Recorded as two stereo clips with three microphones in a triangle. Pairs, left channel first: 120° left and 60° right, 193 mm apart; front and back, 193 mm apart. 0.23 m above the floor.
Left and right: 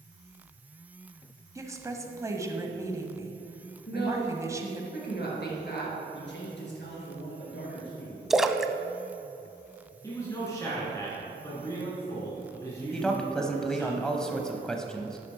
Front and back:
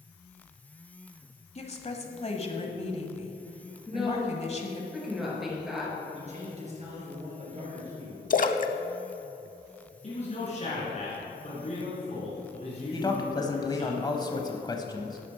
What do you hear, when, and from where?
1.6 s a woman speaking: straight ahead, 1.1 m
3.9 s a woman speaking: 90° left, 3 m
6.1 s a man speaking: 130° left, 3 m
8.3 s a splash: 30° left, 0.5 m
10.0 s a man speaking: 50° left, 3 m
12.9 s a man speaking: 35° left, 1.0 m